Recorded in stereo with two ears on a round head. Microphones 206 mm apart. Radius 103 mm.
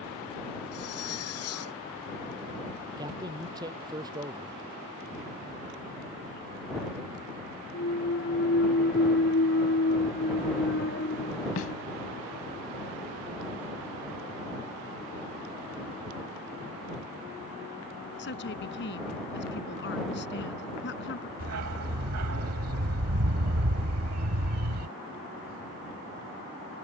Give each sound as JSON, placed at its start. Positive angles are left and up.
{"t": 0.7, "sound": "a zipper", "side_deg": 80}
{"t": 3.0, "sound": "a man speaking", "side_deg": -20}
{"t": 7.7, "sound": "a clunk", "side_deg": 50}
{"t": 11.6, "sound": "a snare drum", "side_deg": 60}
{"t": 18.2, "sound": "a woman speaking", "side_deg": 55}
{"t": 21.4, "sound": "a dog barking", "side_deg": -75}